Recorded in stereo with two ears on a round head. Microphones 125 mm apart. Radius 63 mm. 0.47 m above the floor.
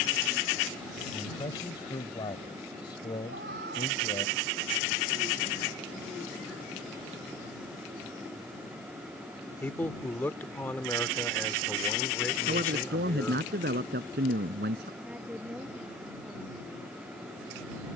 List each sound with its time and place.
1.1 s a man speaking: 35° left (ahead or behind)
3.3 s a cat meowing: 90° right
9.6 s a man speaking: 15° left (ahead or behind)
12.5 s a man speaking: 80° right
15.0 s a woman speaking: 10° right (ahead or behind)